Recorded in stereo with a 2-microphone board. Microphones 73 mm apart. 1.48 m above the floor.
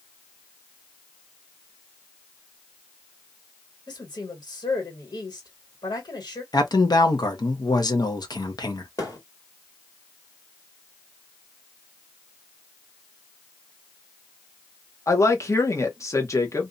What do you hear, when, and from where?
3.9 s a woman speaking: 65° left (ahead or behind), 1.6 m
6.5 s a man speaking: 65° left (ahead or behind), 0.8 m
9.0 s a thud: 50° left (ahead or behind), 1.6 m
15.1 s a woman speaking: 40° left (ahead or behind), 0.8 m